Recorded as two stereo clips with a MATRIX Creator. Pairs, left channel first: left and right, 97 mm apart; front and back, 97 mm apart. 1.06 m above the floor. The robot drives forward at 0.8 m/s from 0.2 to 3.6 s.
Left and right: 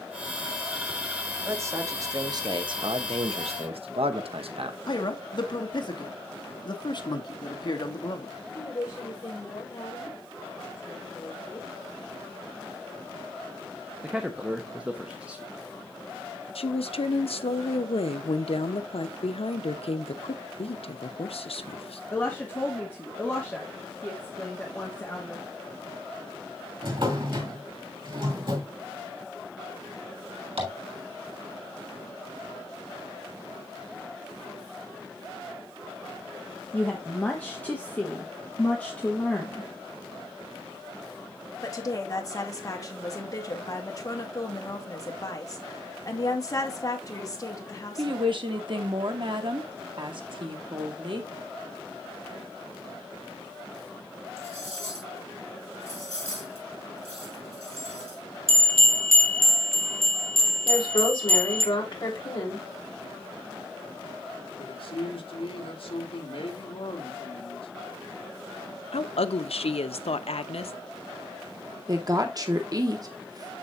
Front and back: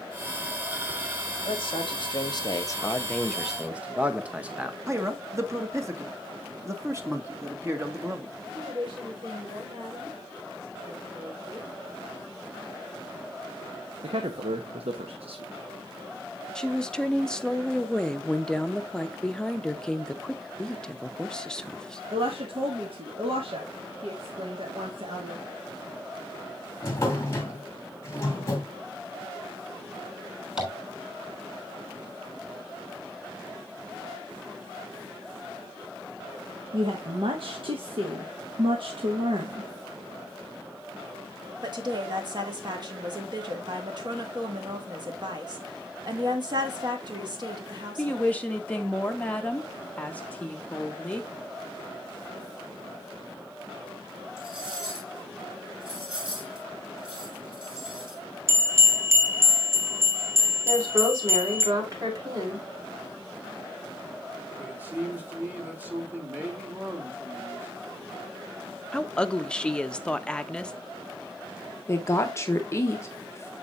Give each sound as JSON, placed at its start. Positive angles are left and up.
{"t": 1.4, "sound": "a man speaking", "azimuth_deg": -25, "distance_m": 1.7}
{"t": 4.9, "sound": "a man speaking", "azimuth_deg": 125, "distance_m": 1.5}
{"t": 8.5, "sound": "a woman speaking", "azimuth_deg": 150, "distance_m": 4.0}
{"t": 14.0, "sound": "a man speaking", "azimuth_deg": -170, "distance_m": 0.9}
{"t": 16.6, "sound": "a woman speaking", "azimuth_deg": 85, "distance_m": 0.8}
{"t": 22.1, "sound": "a woman speaking", "azimuth_deg": 160, "distance_m": 1.8}
{"t": 26.8, "sound": "a drawer", "azimuth_deg": -60, "distance_m": 2.0}
{"t": 30.6, "sound": "tapping", "azimuth_deg": -95, "distance_m": 7.0}
{"t": 36.7, "sound": "a woman speaking", "azimuth_deg": 165, "distance_m": 1.4}
{"t": 41.6, "sound": "a woman speaking", "azimuth_deg": 145, "distance_m": 2.5}
{"t": 48.0, "sound": "a woman speaking", "azimuth_deg": -70, "distance_m": 1.3}
{"t": 54.4, "sound": "cutlery clinking", "azimuth_deg": -95, "distance_m": 7.0}
{"t": 58.5, "sound": "a bell", "azimuth_deg": -115, "distance_m": 1.4}
{"t": 60.6, "sound": "a woman speaking", "azimuth_deg": 130, "distance_m": 4.5}
{"t": 64.6, "sound": "a man speaking", "azimuth_deg": 110, "distance_m": 2.0}
{"t": 68.9, "sound": "a woman speaking", "azimuth_deg": 80, "distance_m": 0.7}
{"t": 71.9, "sound": "a woman speaking", "azimuth_deg": -50, "distance_m": 0.9}